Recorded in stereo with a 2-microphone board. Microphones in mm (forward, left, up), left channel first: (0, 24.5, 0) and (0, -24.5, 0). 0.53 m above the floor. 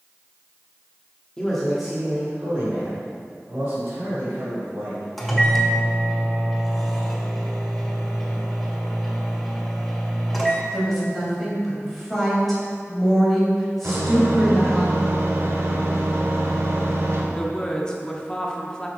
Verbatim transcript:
He was an exceedingly holy man, almost entirely covered with white. There was nothing but fright, mourning, stupor in the house. The words were far from flattering.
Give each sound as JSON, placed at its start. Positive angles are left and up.
{"t": 1.4, "sound": "a man speaking", "side_deg": 15, "distance_m": 1.2}
{"t": 5.2, "sound": "a microwave", "side_deg": 5, "distance_m": 1.5}
{"t": 10.7, "sound": "a woman speaking", "side_deg": 0, "distance_m": 3.0}
{"t": 13.8, "sound": "a microwave", "side_deg": -65, "distance_m": 1.3}
{"t": 17.3, "sound": "a woman speaking", "side_deg": 15, "distance_m": 0.9}